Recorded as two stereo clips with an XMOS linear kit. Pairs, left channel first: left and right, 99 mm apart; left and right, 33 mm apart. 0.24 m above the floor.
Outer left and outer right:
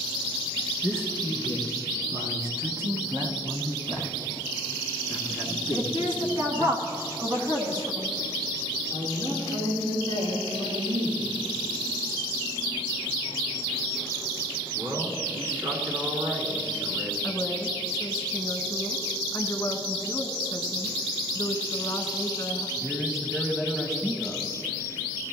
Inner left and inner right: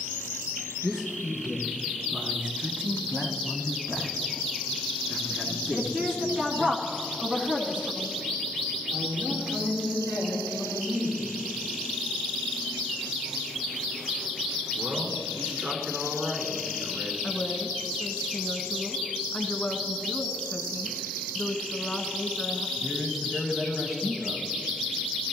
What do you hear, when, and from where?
0.8 s a man speaking: 30° right (ahead or behind), 2.5 m; by 6.7 s 10° right (ahead or behind), 3 m
5.7 s a woman speaking: 40° right (ahead or behind), 1.9 m
8.9 s a man speaking: 75° right (ahead or behind), 4.5 m
14.7 s a man speaking: 40° right (ahead or behind), 2.5 m
17.2 s a woman speaking: 30° left (ahead or behind), 1.9 m
22.8 s a man speaking: 5° right (ahead or behind), 1.4 m